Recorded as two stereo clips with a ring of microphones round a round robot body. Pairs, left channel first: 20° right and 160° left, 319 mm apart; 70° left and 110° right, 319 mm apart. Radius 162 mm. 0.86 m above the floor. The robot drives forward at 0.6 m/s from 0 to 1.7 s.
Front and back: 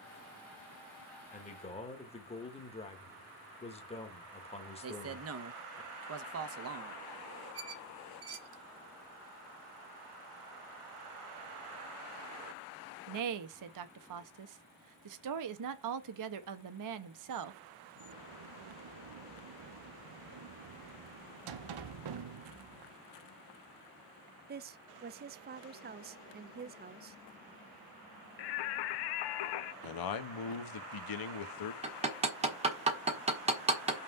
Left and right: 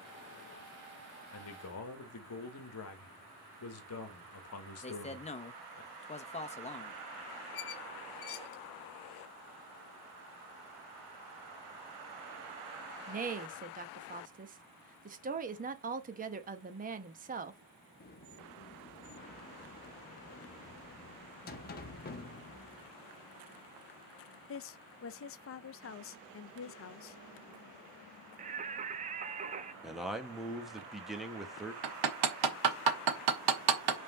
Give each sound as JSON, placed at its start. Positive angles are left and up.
{"t": 1.3, "sound": "a man speaking", "azimuth_deg": 35, "distance_m": 1.6}
{"t": 4.8, "sound": "a man speaking", "azimuth_deg": 130, "distance_m": 0.9}
{"t": 7.5, "sound": "a squeak", "azimuth_deg": 115, "distance_m": 1.3}
{"t": 13.1, "sound": "a woman speaking", "azimuth_deg": -175, "distance_m": 0.9}
{"t": 18.0, "sound": "a sliding door", "azimuth_deg": 130, "distance_m": 0.7}
{"t": 24.5, "sound": "a woman speaking", "azimuth_deg": 105, "distance_m": 0.5}
{"t": 28.4, "sound": "singing", "azimuth_deg": -45, "distance_m": 0.5}
{"t": 29.8, "sound": "a man speaking", "azimuth_deg": -25, "distance_m": 0.9}
{"t": 31.8, "sound": "hammering", "azimuth_deg": -130, "distance_m": 1.4}